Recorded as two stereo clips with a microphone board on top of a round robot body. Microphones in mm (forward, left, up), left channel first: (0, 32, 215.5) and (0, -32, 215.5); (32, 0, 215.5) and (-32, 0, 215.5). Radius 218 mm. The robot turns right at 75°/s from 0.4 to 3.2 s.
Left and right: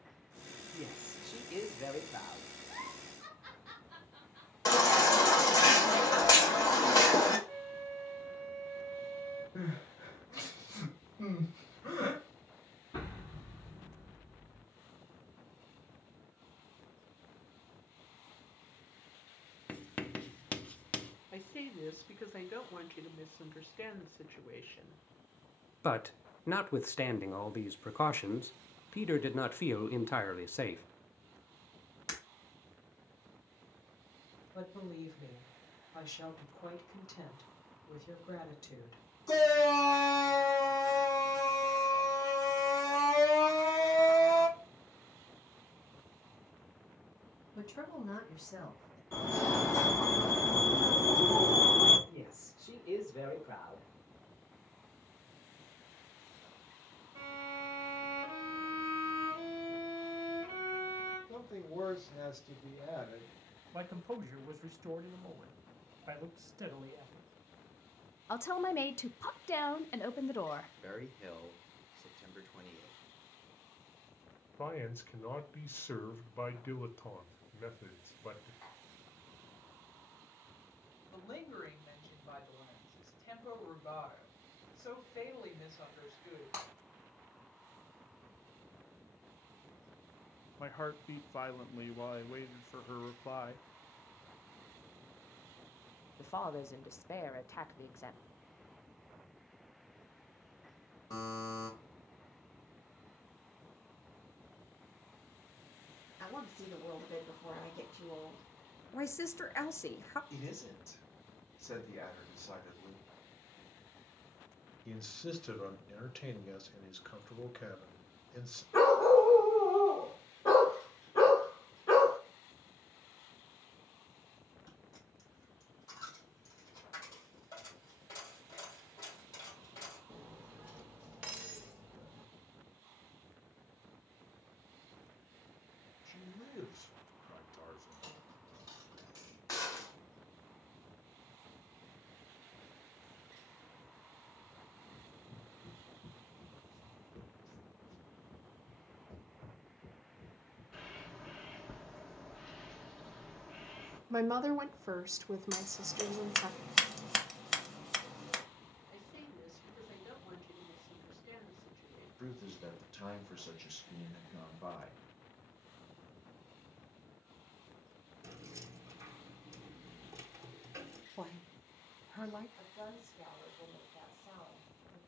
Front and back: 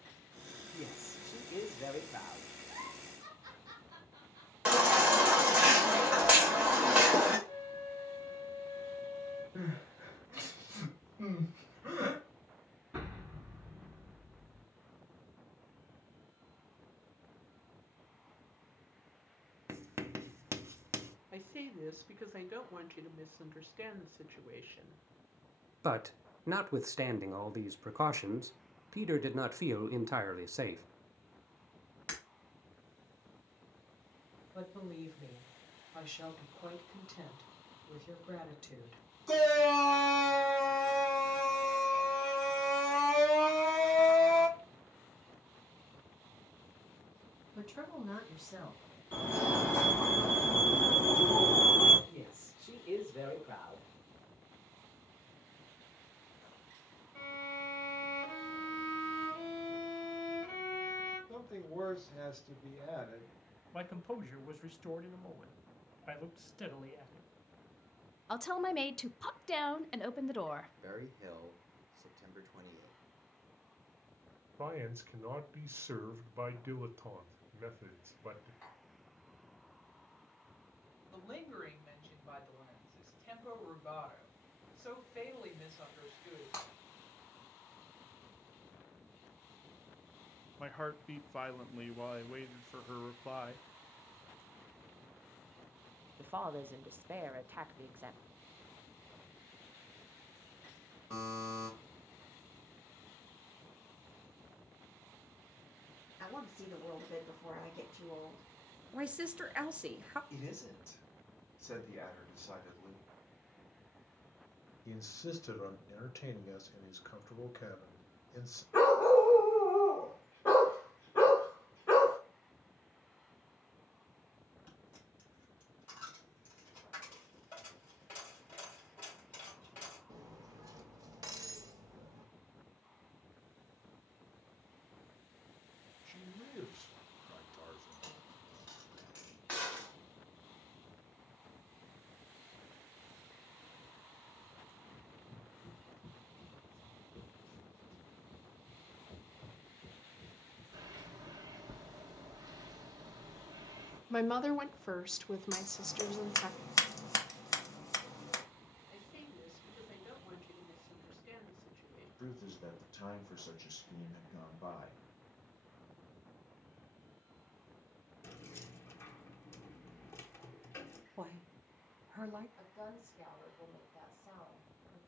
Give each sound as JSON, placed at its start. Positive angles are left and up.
{"t": 0.7, "sound": "a man speaking", "azimuth_deg": -45, "distance_m": 0.9}
{"t": 2.7, "sound": "a giggle", "azimuth_deg": 150, "distance_m": 0.8}
{"t": 4.7, "sound": "a baby crying", "azimuth_deg": 105, "distance_m": 1.0}
{"t": 7.5, "sound": "a flute", "azimuth_deg": 5, "distance_m": 0.6}
{"t": 9.6, "sound": "crying", "azimuth_deg": 115, "distance_m": 1.0}
{"t": 12.9, "sound": "an explosion", "azimuth_deg": 110, "distance_m": 0.7}
{"t": 19.7, "sound": "writing", "azimuth_deg": 150, "distance_m": 0.7}
{"t": 21.3, "sound": "a woman speaking", "azimuth_deg": 135, "distance_m": 1.0}
{"t": 25.8, "sound": "a man speaking", "azimuth_deg": 145, "distance_m": 0.5}
{"t": 32.1, "sound": "breaking glass", "azimuth_deg": 70, "distance_m": 0.8}
{"t": 34.5, "sound": "a woman speaking", "azimuth_deg": 75, "distance_m": 2.5}
{"t": 39.3, "sound": "a shout", "azimuth_deg": 85, "distance_m": 2.0}
{"t": 47.5, "sound": "a woman speaking", "azimuth_deg": 90, "distance_m": 1.9}
{"t": 49.1, "sound": "a fire alarm", "azimuth_deg": 45, "distance_m": 3.0}
{"t": 52.1, "sound": "a man speaking", "azimuth_deg": 80, "distance_m": 1.8}
{"t": 57.1, "sound": "a violin", "azimuth_deg": -75, "distance_m": 0.9}
{"t": 61.3, "sound": "a man speaking", "azimuth_deg": 85, "distance_m": 1.6}
{"t": 63.7, "sound": "a man speaking", "azimuth_deg": -85, "distance_m": 0.9}
{"t": 68.3, "sound": "a woman speaking", "azimuth_deg": 80, "distance_m": 0.6}
{"t": 70.8, "sound": "a man speaking", "azimuth_deg": 170, "distance_m": 0.9}
{"t": 74.6, "sound": "a man speaking", "azimuth_deg": 135, "distance_m": 1.0}
{"t": 78.6, "sound": "tapping", "azimuth_deg": 70, "distance_m": 3.0}
{"t": 81.1, "sound": "a woman speaking", "azimuth_deg": 75, "distance_m": 2.5}
{"t": 86.5, "sound": "breaking glass", "azimuth_deg": -50, "distance_m": 0.8}
{"t": 90.6, "sound": "a man speaking", "azimuth_deg": 80, "distance_m": 0.5}
{"t": 96.2, "sound": "a woman speaking", "azimuth_deg": 125, "distance_m": 0.5}
{"t": 101.1, "sound": "a buzzer", "azimuth_deg": 85, "distance_m": 0.8}
{"t": 106.2, "sound": "a woman speaking", "azimuth_deg": 40, "distance_m": 2.5}
{"t": 108.9, "sound": "a woman speaking", "azimuth_deg": 115, "distance_m": 0.8}
{"t": 110.3, "sound": "a man speaking", "azimuth_deg": 50, "distance_m": 3.0}
{"t": 114.8, "sound": "a man speaking", "azimuth_deg": 10, "distance_m": 1.3}
{"t": 118.7, "sound": "a dog barking", "azimuth_deg": 55, "distance_m": 1.2}
{"t": 124.7, "sound": "a dropped coin", "azimuth_deg": 60, "distance_m": 3.5}
{"t": 130.1, "sound": "cutlery clinking", "azimuth_deg": -155, "distance_m": 0.6}
{"t": 136.1, "sound": "a man speaking", "azimuth_deg": 80, "distance_m": 1.3}
{"t": 137.9, "sound": "a dropped coin", "azimuth_deg": -110, "distance_m": 0.7}
{"t": 139.5, "sound": "a gunshot", "azimuth_deg": 65, "distance_m": 2.0}
{"t": 144.9, "sound": "running footsteps", "azimuth_deg": 30, "distance_m": 1.1}
{"t": 150.7, "sound": "a bird", "azimuth_deg": 180, "distance_m": 0.6}
{"t": 154.1, "sound": "a woman speaking", "azimuth_deg": -80, "distance_m": 0.7}
{"t": 155.5, "sound": "scissors", "azimuth_deg": 5, "distance_m": 1.3}
{"t": 158.9, "sound": "a woman speaking", "azimuth_deg": 75, "distance_m": 2.5}
{"t": 162.2, "sound": "a man speaking", "azimuth_deg": 0, "distance_m": 1.0}
{"t": 168.2, "sound": "keys jangling", "azimuth_deg": -50, "distance_m": 0.8}
{"t": 171.2, "sound": "a woman speaking", "azimuth_deg": 165, "distance_m": 0.9}
{"t": 172.6, "sound": "a woman speaking", "azimuth_deg": 50, "distance_m": 2.5}